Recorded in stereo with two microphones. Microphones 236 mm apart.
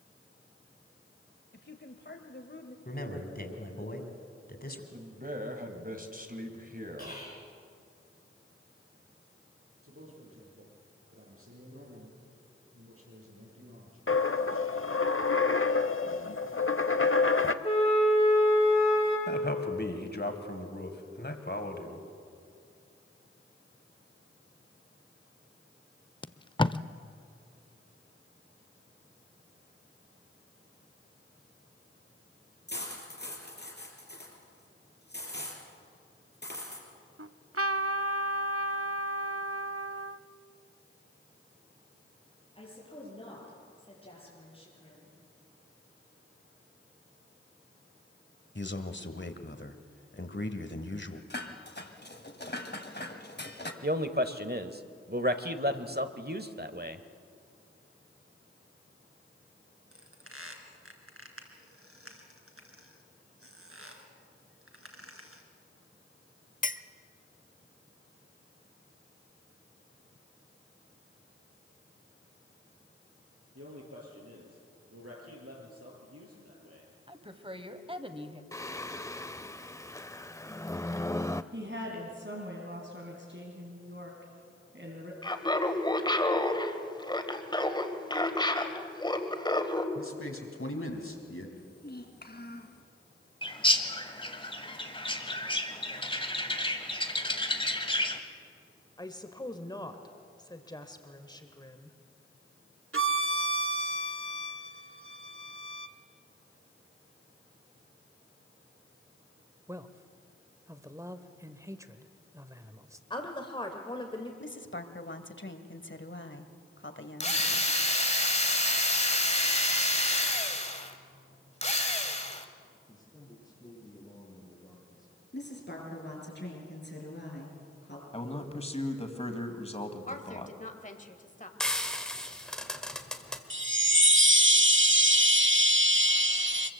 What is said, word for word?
If you can pardon the rudeness... Remember, Dick, my boy, that this... The bear had best sleep here. Suppose we take that. But I'm seeing running. In which there's an empty launch. Not about for me, he dropped from the roof, and I followed him. I suppose not, said Jasper in chagrin. He's almost awake, Mother, and greedier than usual. The only question is, will Rakib let himself be used that way? The only question is, will Rakib let himself be used that way? I prefer your ebony. He had in some way lost on exchange in New York, and the... You better watch out. I can come and catch him whenever. In the space of twenty minutes, yeah. I suppose not, said Jasper in chagrin. Wealth of the love and hatred of animals. Out of the heart of one of the new... Missus Barker wants a drink, and so do I, called the young man. Missus Barker wants a drink, and so do I, called... I will not pursue the further result of the Arthur thought. Arthur did not venture to stop.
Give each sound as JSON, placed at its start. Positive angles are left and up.
{"t": 1.5, "sound": "a woman speaking", "side_deg": 50, "distance_m": 1.3}
{"t": 2.9, "sound": "a man speaking", "side_deg": 40, "distance_m": 3.0}
{"t": 4.9, "sound": "a man speaking", "side_deg": -35, "distance_m": 2.5}
{"t": 7.0, "sound": "whispering", "side_deg": 40, "distance_m": 6.0}
{"t": 9.8, "sound": "a man speaking", "side_deg": -65, "distance_m": 9.0}
{"t": 14.1, "sound": "a dropped coin", "side_deg": 60, "distance_m": 0.8}
{"t": 17.6, "sound": "a flute", "side_deg": 25, "distance_m": 5.0}
{"t": 19.3, "sound": "a man speaking", "side_deg": 45, "distance_m": 2.0}
{"t": 26.2, "sound": "tape being pulled", "side_deg": 20, "distance_m": 0.5}
{"t": 32.7, "sound": "cutlery clinking", "side_deg": 45, "distance_m": 4.5}
{"t": 37.2, "sound": "a trumpet", "side_deg": -70, "distance_m": 0.7}
{"t": 42.5, "sound": "a woman speaking", "side_deg": 25, "distance_m": 8.0}
{"t": 48.5, "sound": "a man speaking", "side_deg": 50, "distance_m": 1.6}
{"t": 51.3, "sound": "dishes clattering", "side_deg": 45, "distance_m": 1.6}
{"t": 53.8, "sound": "a man speaking", "side_deg": -45, "distance_m": 1.2}
{"t": 59.9, "sound": "a squeak", "side_deg": -65, "distance_m": 2.5}
{"t": 66.6, "sound": "a clink", "side_deg": 35, "distance_m": 0.7}
{"t": 73.5, "sound": "a man speaking", "side_deg": -75, "distance_m": 6.5}
{"t": 77.1, "sound": "a woman speaking", "side_deg": -25, "distance_m": 1.6}
{"t": 78.5, "sound": "singing", "side_deg": 15, "distance_m": 0.6}
{"t": 81.5, "sound": "a woman speaking", "side_deg": -50, "distance_m": 3.0}
{"t": 85.2, "sound": "laughter", "side_deg": 20, "distance_m": 2.0}
{"t": 90.0, "sound": "a man speaking", "side_deg": 65, "distance_m": 3.5}
{"t": 91.6, "sound": "a child speaking", "side_deg": 45, "distance_m": 2.0}
{"t": 93.4, "sound": "a bird", "side_deg": 20, "distance_m": 1.6}
{"t": 99.0, "sound": "a woman speaking", "side_deg": 15, "distance_m": 1.3}
{"t": 102.9, "sound": "a violin", "side_deg": -60, "distance_m": 1.0}
{"t": 109.7, "sound": "a man speaking", "side_deg": -15, "distance_m": 1.1}
{"t": 113.1, "sound": "a woman speaking", "side_deg": 20, "distance_m": 1.6}
{"t": 114.4, "sound": "a woman speaking", "side_deg": 55, "distance_m": 1.6}
{"t": 117.2, "sound": "a drill", "side_deg": 30, "distance_m": 1.6}
{"t": 122.9, "sound": "a man speaking", "side_deg": 15, "distance_m": 6.5}
{"t": 125.3, "sound": "a woman speaking", "side_deg": 50, "distance_m": 5.5}
{"t": 128.1, "sound": "a man speaking", "side_deg": 25, "distance_m": 2.0}
{"t": 130.1, "sound": "a woman speaking", "side_deg": 35, "distance_m": 1.7}
{"t": 131.6, "sound": "frying", "side_deg": 5, "distance_m": 1.6}
{"t": 133.5, "sound": "a chime", "side_deg": -55, "distance_m": 0.9}